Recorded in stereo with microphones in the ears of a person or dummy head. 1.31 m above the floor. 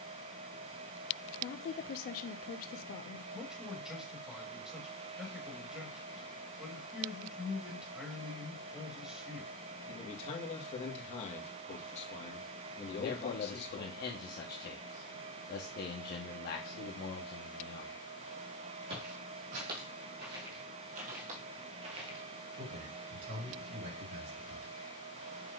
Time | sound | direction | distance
1.4 | a woman speaking | 55° left (ahead or behind) | 0.7 m
3.3 | a man speaking | centre (ahead or behind) | 1.8 m
9.9 | a man speaking | 40° left (ahead or behind) | 1.7 m
12.9 | a man speaking | 45° left (ahead or behind) | 1.2 m
18.9 | footsteps | 60° right (ahead or behind) | 3 m
22.6 | a man speaking | 70° right (ahead or behind) | 4.5 m